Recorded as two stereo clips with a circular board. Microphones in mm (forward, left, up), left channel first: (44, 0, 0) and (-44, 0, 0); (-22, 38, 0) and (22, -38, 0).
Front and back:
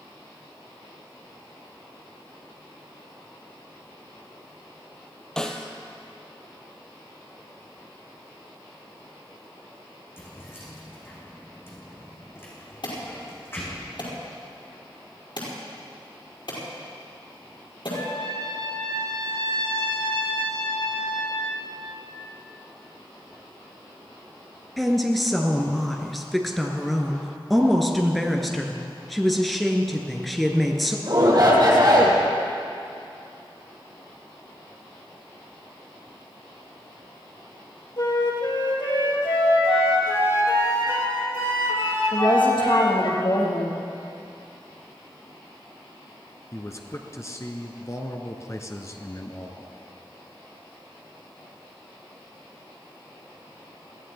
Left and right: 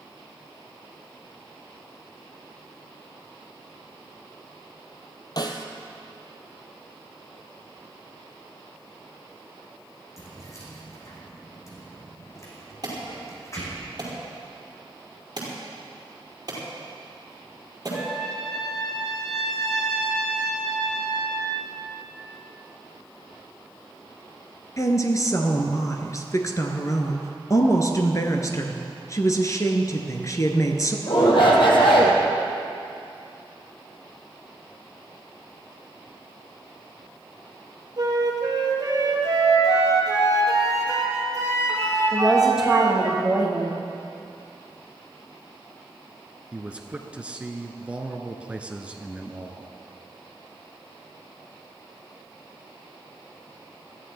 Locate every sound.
5.4 s a snare drum: 80° left, 1.3 m
10.2 s keys jangling: 65° left, 4 m
12.8 s an alarm: 20° right, 5 m
17.9 s a trumpet: 30° left, 4 m
24.8 s a woman speaking: 90° left, 1.7 m
31.1 s a shout: 145° left, 4 m
38.0 s a flute: 20° right, 3.5 m
42.1 s a woman speaking: 25° left, 5 m
46.5 s a man speaking: 5° left, 1.4 m